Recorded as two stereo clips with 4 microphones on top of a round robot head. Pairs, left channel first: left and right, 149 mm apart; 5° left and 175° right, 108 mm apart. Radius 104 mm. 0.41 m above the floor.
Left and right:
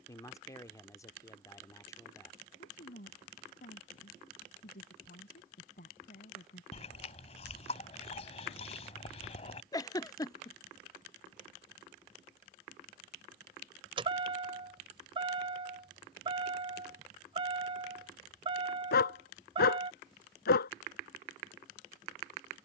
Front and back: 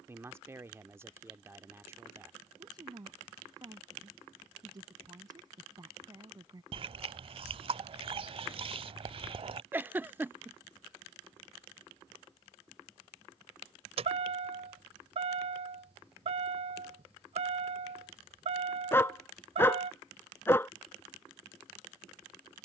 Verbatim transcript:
We must bury him as if he had died a natural death. Would you not, frankly, be disappointed if that prayer was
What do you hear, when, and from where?
0.1 s a man speaking: 140° left
2.6 s a woman speaking: 135° left
6.7 s chewing: 150° left
9.7 s a giggle: 130° left
14.0 s a chime: 145° right
18.9 s a dog barking: 75° left